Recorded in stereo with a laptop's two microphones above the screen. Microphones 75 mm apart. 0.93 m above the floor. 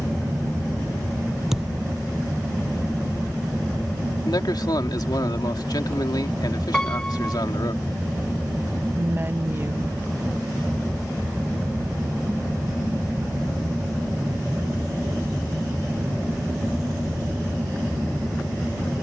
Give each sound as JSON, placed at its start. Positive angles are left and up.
{"t": 1.5, "sound": "a thud", "side_deg": -5}
{"t": 4.2, "sound": "a man speaking", "side_deg": 70}
{"t": 6.7, "sound": "a piano", "side_deg": 15}
{"t": 9.0, "sound": "a woman speaking", "side_deg": -30}